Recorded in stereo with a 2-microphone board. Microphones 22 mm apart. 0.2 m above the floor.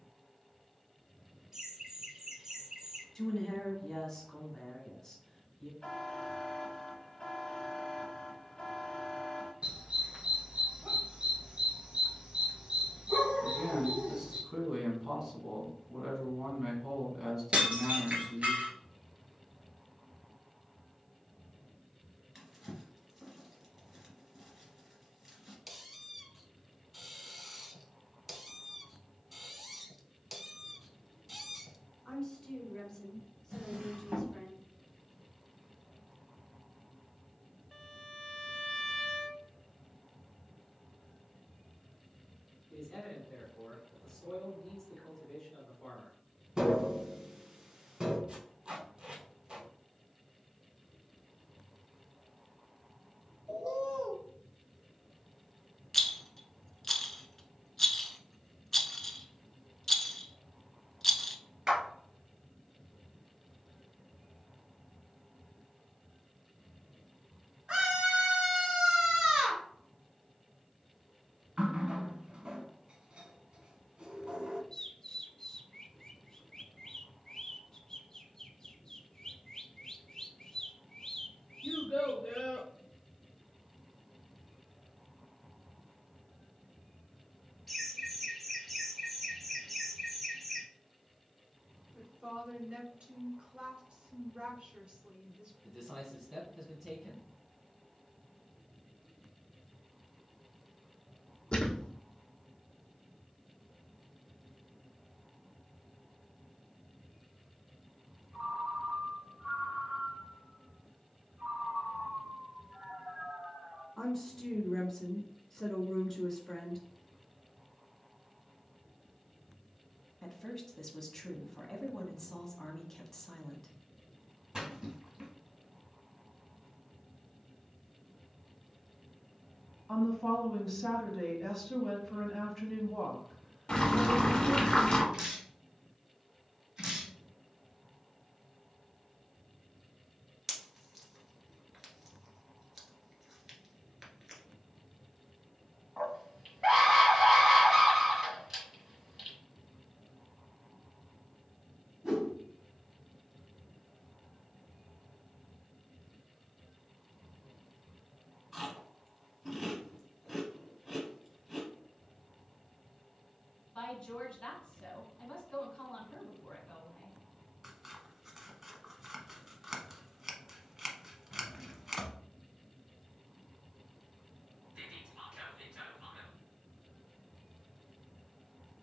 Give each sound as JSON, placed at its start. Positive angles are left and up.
{"t": 1.5, "sound": "laughter", "side_deg": -30, "distance_m": 1.1}
{"t": 3.1, "sound": "a woman speaking", "side_deg": 15, "distance_m": 1.8}
{"t": 5.8, "sound": "a buzzer", "side_deg": 35, "distance_m": 2.0}
{"t": 9.6, "sound": "a dog barking", "side_deg": -50, "distance_m": 3.0}
{"t": 13.4, "sound": "a man speaking", "side_deg": -25, "distance_m": 1.8}
{"t": 17.5, "sound": "dishes clattering", "side_deg": -70, "distance_m": 1.9}
{"t": 22.4, "sound": "a drawer", "side_deg": -15, "distance_m": 2.0}
{"t": 25.7, "sound": "a squeak", "side_deg": -5, "distance_m": 0.6}
{"t": 32.0, "sound": "a woman speaking", "side_deg": 20, "distance_m": 2.0}
{"t": 33.5, "sound": "a drawer", "side_deg": -60, "distance_m": 1.9}
{"t": 37.7, "sound": "a violin", "side_deg": 15, "distance_m": 0.6}
{"t": 42.7, "sound": "a man speaking", "side_deg": 20, "distance_m": 1.9}
{"t": 46.6, "sound": "tapping", "side_deg": -35, "distance_m": 1.5}
{"t": 48.3, "sound": "tape being pulled", "side_deg": -45, "distance_m": 2.5}
{"t": 53.5, "sound": "a bird", "side_deg": -35, "distance_m": 1.8}
{"t": 55.9, "sound": "a rattle", "side_deg": 15, "distance_m": 0.6}
{"t": 61.7, "sound": "a clap", "side_deg": -35, "distance_m": 2.5}
{"t": 67.7, "sound": "a scream", "side_deg": -45, "distance_m": 3.0}
{"t": 71.6, "sound": "a running tap", "side_deg": -50, "distance_m": 1.0}
{"t": 74.7, "sound": "a bird", "side_deg": 20, "distance_m": 0.6}
{"t": 81.6, "sound": "a child speaking", "side_deg": 25, "distance_m": 1.5}
{"t": 87.7, "sound": "laughter", "side_deg": 0, "distance_m": 1.1}
{"t": 92.0, "sound": "a woman speaking", "side_deg": -50, "distance_m": 2.0}
{"t": 95.6, "sound": "a man speaking", "side_deg": -15, "distance_m": 1.2}
{"t": 101.5, "sound": "a thud", "side_deg": 40, "distance_m": 1.1}
{"t": 108.3, "sound": "a ringtone", "side_deg": -65, "distance_m": 2.0}
{"t": 114.0, "sound": "a woman speaking", "side_deg": 10, "distance_m": 1.5}
{"t": 120.2, "sound": "a woman speaking", "side_deg": 15, "distance_m": 1.1}
{"t": 124.5, "sound": "a splash", "side_deg": -25, "distance_m": 2.0}
{"t": 129.9, "sound": "a woman speaking", "side_deg": 10, "distance_m": 1.1}
{"t": 133.7, "sound": "boiling", "side_deg": 35, "distance_m": 1.7}
{"t": 135.1, "sound": "dripping", "side_deg": -45, "distance_m": 2.5}
{"t": 140.5, "sound": "a pop", "side_deg": -15, "distance_m": 1.4}
{"t": 146.0, "sound": "a scream", "side_deg": -20, "distance_m": 1.7}
{"t": 152.0, "sound": "a whoosh", "side_deg": -25, "distance_m": 1.8}
{"t": 158.5, "sound": "chewing", "side_deg": -5, "distance_m": 1.7}
{"t": 163.8, "sound": "a woman speaking", "side_deg": 40, "distance_m": 1.6}
{"t": 167.6, "sound": "scissors", "side_deg": -15, "distance_m": 0.9}
{"t": 171.3, "sound": "a drawer", "side_deg": 20, "distance_m": 0.7}
{"t": 174.8, "sound": "whispering", "side_deg": -50, "distance_m": 1.9}